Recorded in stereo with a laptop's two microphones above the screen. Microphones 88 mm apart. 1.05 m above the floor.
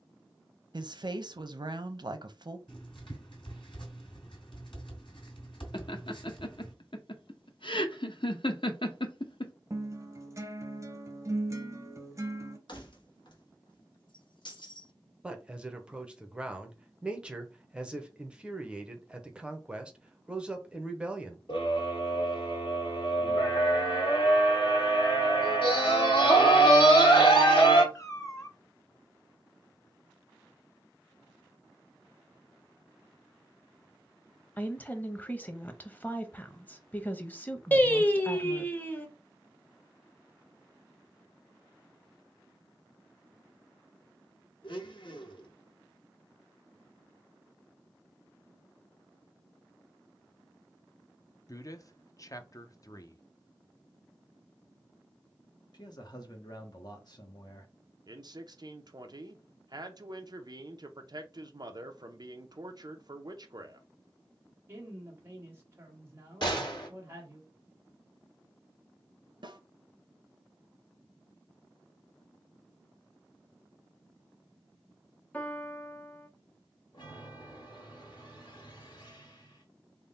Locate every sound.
0.7 s a woman speaking: 55° right (ahead or behind), 0.6 m
2.7 s writing: 70° left (ahead or behind), 1.9 m
5.7 s laughter: 70° left (ahead or behind), 0.7 m
9.7 s a guitar: 35° right (ahead or behind), 0.8 m
12.7 s keys jangling: 60° left (ahead or behind), 0.8 m
15.2 s a man speaking: 10° right (ahead or behind), 0.7 m
21.5 s a scream: 70° left (ahead or behind), 1.7 m
27.9 s a cat meowing: 35° left (ahead or behind), 1.2 m
34.6 s a woman speaking: 20° left (ahead or behind), 0.8 m
37.7 s singing: 20° left (ahead or behind), 0.5 m
44.6 s a blender: 65° left (ahead or behind), 0.8 m
51.5 s a man speaking: 40° left (ahead or behind), 0.5 m
55.7 s a man speaking: 50° left (ahead or behind), 0.9 m
58.1 s a man speaking: 50° right (ahead or behind), 0.6 m
64.7 s a woman speaking: 30° right (ahead or behind), 1.2 m
66.4 s a gunshot: 60° left (ahead or behind), 1.6 m
69.4 s a snare drum: 60° right (ahead or behind), 0.6 m
75.3 s a piano: 15° left (ahead or behind), 0.6 m
76.9 s a chime: 60° left (ahead or behind), 1.3 m